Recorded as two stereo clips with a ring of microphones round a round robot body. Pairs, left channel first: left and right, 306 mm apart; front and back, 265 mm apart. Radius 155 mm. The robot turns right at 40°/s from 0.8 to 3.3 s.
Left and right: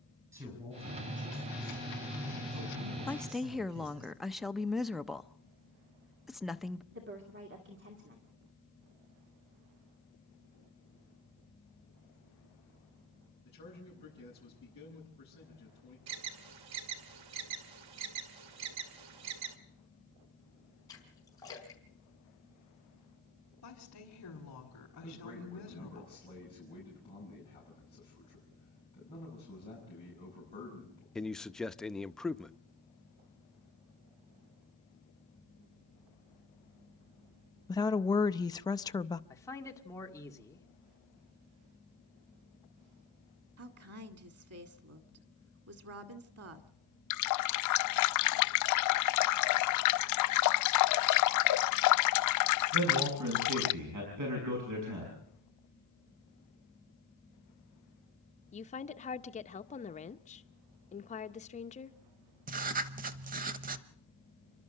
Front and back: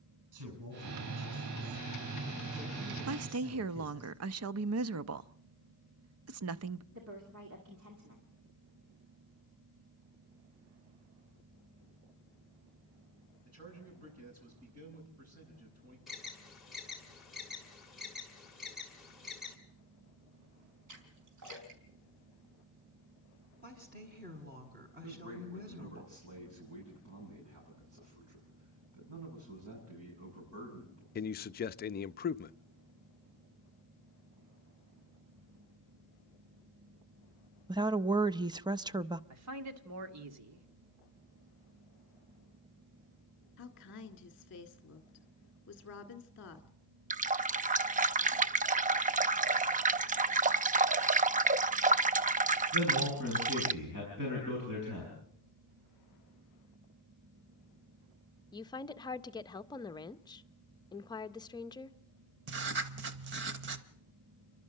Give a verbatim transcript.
If I stay here longer, I shall be miserable. It's nothing. The birthright of contentment. The charging of briquettes was begun with a percentage of twenty percent. If I stay here longer, I shall be miserable. Slaves who waited upon the inhabitants of Phutra, that none of us was apt to be overburdened. Can you suggest any improvement? Without a word, he thrust her back. I find it more easy. How kind his face looked, was Robin's thought. Then Walter and Casey had better go to their tent. You find it hard to get help on the ranch? Inquired the stranger.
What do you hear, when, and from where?
0.3 s a man speaking: 170° right, 7.5 m; by 4.1 s 70° right, 7.5 m
3.1 s a woman speaking: 170° left, 0.6 m; by 6.8 s straight behind, 0.6 m
6.9 s a woman speaking: 140° right, 2 m
13.4 s a man speaking: 160° left, 7.5 m
16.1 s an alarm: 90° right, 2.0 m
20.9 s a splash: 170° left, 5 m
23.6 s a woman speaking: 135° left, 5 m
25.0 s a man speaking: 165° left, 7 m
31.1 s a man speaking: 5° left, 0.5 m
37.7 s a woman speaking: 140° left, 0.5 m
39.3 s a man speaking: 170° left, 1.9 m
43.6 s a woman speaking: 50° right, 1.9 m
47.1 s a running tap: 120° left, 0.5 m
52.7 s a man speaking: 125° right, 6 m
58.5 s a woman speaking: 55° left, 0.8 m
62.5 s writing: 145° right, 0.7 m